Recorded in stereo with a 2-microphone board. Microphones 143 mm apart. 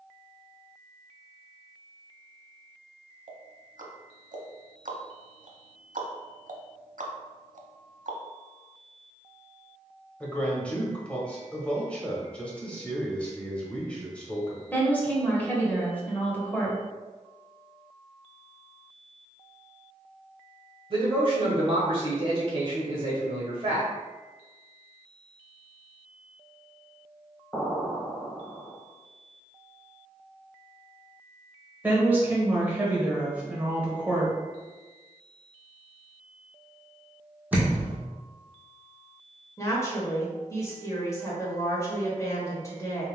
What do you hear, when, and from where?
3.3 s ticking: 75° right (ahead or behind), 0.7 m
10.2 s a man speaking: 10° left (ahead or behind), 1.2 m
14.7 s a woman speaking: 15° left (ahead or behind), 1.1 m
20.9 s a man speaking: 45° right (ahead or behind), 1.5 m
27.5 s an explosion: 15° left (ahead or behind), 0.6 m
31.8 s a woman speaking: 10° right (ahead or behind), 1.3 m
37.5 s a thud: 10° right (ahead or behind), 1.4 m
39.6 s a woman speaking: 25° left (ahead or behind), 1.1 m